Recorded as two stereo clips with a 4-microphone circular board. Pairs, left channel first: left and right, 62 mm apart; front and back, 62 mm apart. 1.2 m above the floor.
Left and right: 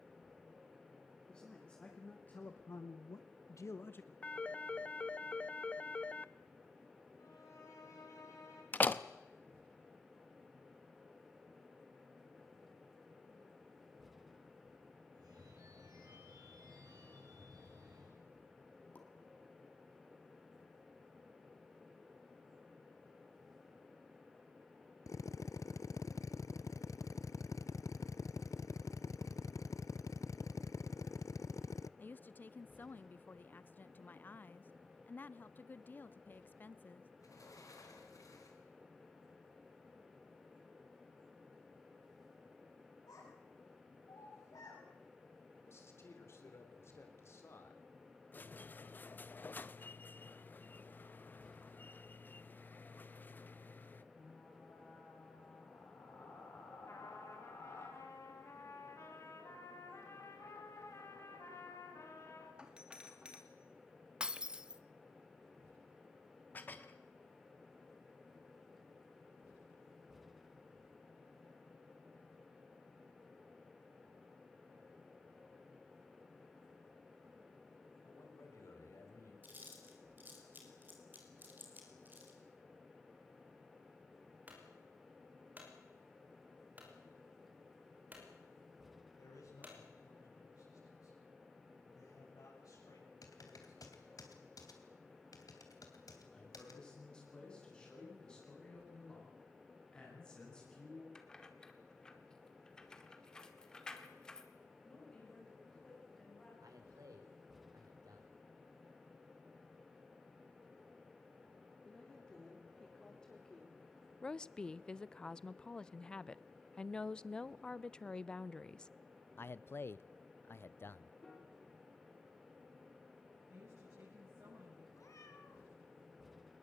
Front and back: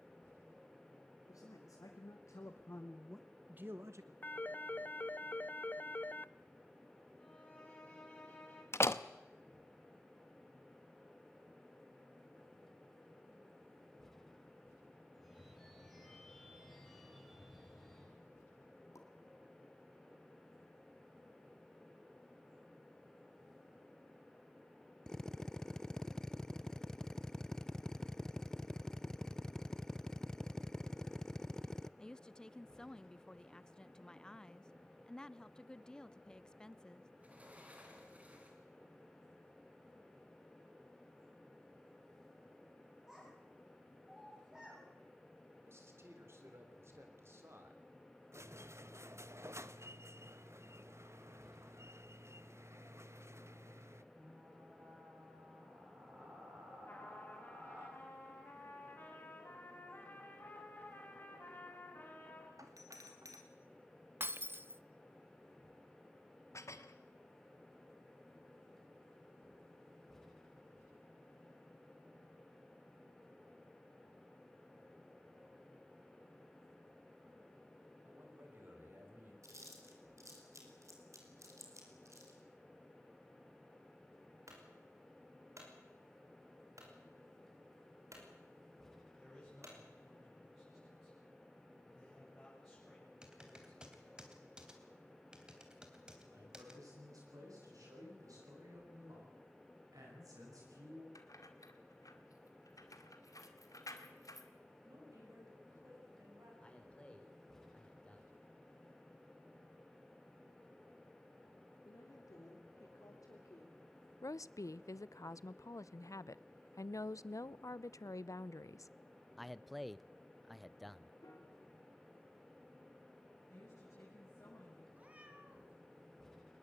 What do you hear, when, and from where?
1.3 s a man speaking: 15° left, 3 m; by 4.1 s 150° left, 1.6 m
4.2 s a phone ringing: 35° left, 0.6 m
7.2 s a violin: 70° left, 5 m
8.7 s a door slam: 35° left, 0.8 m
15.1 s a phone ringing: 90° right, 5 m
18.9 s a pop: 30° left, 3 m
25.1 s a drill: 80° left, 0.5 m
32.0 s a woman speaking: 65° left, 0.5 m
37.2 s a sliding door: 115° left, 3.5 m
43.1 s a child speaking: 95° left, 7 m
45.6 s a man speaking: 135° left, 3.5 m
48.3 s a squeak: 145° left, 0.7 m
54.1 s frying: 130° left, 8.5 m
56.9 s a trumpet: 55° left, 6.5 m
62.6 s a doorbell: 165° right, 2.5 m
64.2 s breaking glass: 155° right, 0.8 m
66.5 s dishes clattering: 30° left, 1.4 m
78.0 s a man speaking: 130° left, 5 m
79.4 s chewing: 150° right, 4.5 m
84.5 s a clunk: 150° right, 5.5 m
89.2 s a man speaking: 85° left, 9 m
93.2 s typing on a keyboard: 105° left, 3 m
96.3 s a man speaking: 165° left, 9.5 m
101.2 s keys jangling: 10° left, 1.9 m
104.8 s a woman speaking: 165° left, 8 m
106.6 s a man speaking: 70° right, 4 m
111.8 s a woman speaking: 15° left, 4 m
114.2 s a woman speaking: 15° left, 0.6 m
119.4 s a man speaking: 90° left, 0.5 m
121.2 s a piano: 10° left, 3.5 m
123.5 s a woman speaking: 50° right, 6 m
124.9 s a cat meowing: 115° left, 3 m